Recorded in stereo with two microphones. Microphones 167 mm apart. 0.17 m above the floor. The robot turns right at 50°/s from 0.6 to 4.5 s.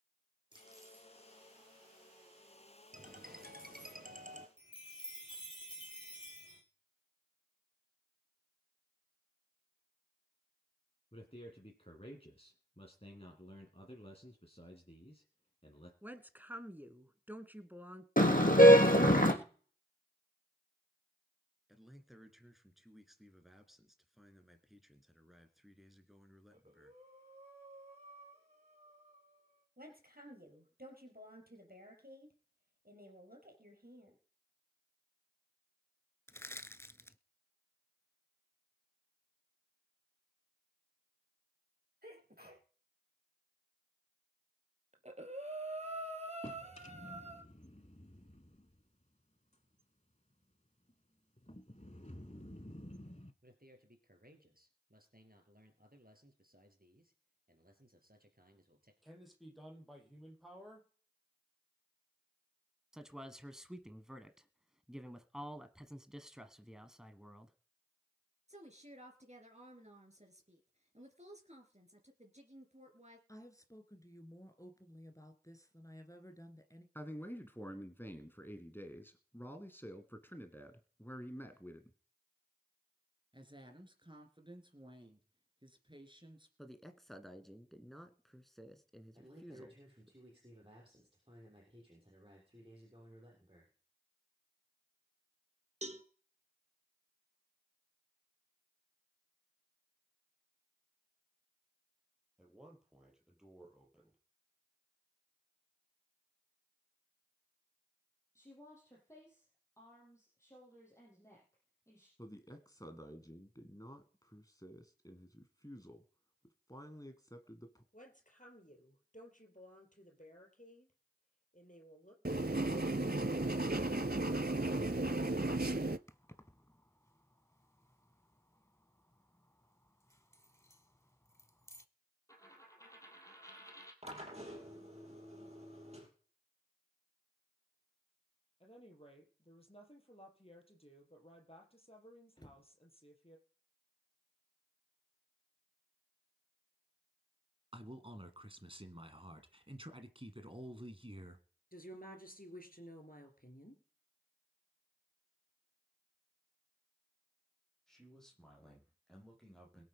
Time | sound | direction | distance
0.5 | cutlery clinking | 30° right (ahead or behind) | 5.5 m
2.9 | a ringtone | 125° right | 1.5 m
4.6 | a chime | 30° left (ahead or behind) | 7 m
11.1 | a man speaking | 35° left (ahead or behind) | 2 m
16.0 | a woman speaking | 10° right (ahead or behind) | 1.3 m
18.2 | a car horn | 55° left (ahead or behind) | 3 m
21.7 | a man speaking | centre (ahead or behind) | 2.5 m
26.5 | breathing | 40° right (ahead or behind) | 3 m
29.8 | a woman speaking | 65° right (ahead or behind) | 5 m
36.3 | crushing | 15° left (ahead or behind) | 0.6 m
42.0 | a sneeze | 70° right (ahead or behind) | 5 m
44.9 | breathing | 45° right (ahead or behind) | 2.0 m
46.4 | a drawer | 45° left (ahead or behind) | 0.9 m
53.4 | a man speaking | 65° right (ahead or behind) | 3.5 m
59.0 | a man speaking | centre (ahead or behind) | 5.5 m
62.9 | a man speaking | 5° right (ahead or behind) | 1.1 m
68.5 | a woman speaking | 45° right (ahead or behind) | 3 m
73.3 | a woman speaking | 20° left (ahead or behind) | 2 m
77.0 | a man speaking | 15° left (ahead or behind) | 1.4 m
83.3 | a woman speaking | 30° right (ahead or behind) | 3 m
86.6 | a man speaking | centre (ahead or behind) | 1.6 m
89.2 | a man speaking | 30° right (ahead or behind) | 6.5 m
95.8 | a cowbell | 45° right (ahead or behind) | 1.8 m
102.4 | a man speaking | 5° right (ahead or behind) | 5 m
108.3 | a woman speaking | 15° left (ahead or behind) | 6.5 m
112.2 | a man speaking | 20° left (ahead or behind) | 1.7 m
117.9 | a woman speaking | 50° left (ahead or behind) | 4.5 m
122.2 | writing | 70° right (ahead or behind) | 0.6 m
126.1 | keys jangling | 15° left (ahead or behind) | 0.8 m
132.3 | a dropped coin | 20° left (ahead or behind) | 2.5 m
134.0 | a drill | 40° right (ahead or behind) | 5 m
138.6 | a woman speaking | 35° left (ahead or behind) | 4.5 m
142.4 | a cupboard door | 25° left (ahead or behind) | 1.9 m
147.7 | a man speaking | 35° right (ahead or behind) | 1.6 m
151.7 | a woman speaking | 60° left (ahead or behind) | 3.5 m
157.9 | a man speaking | 5° left (ahead or behind) | 6.5 m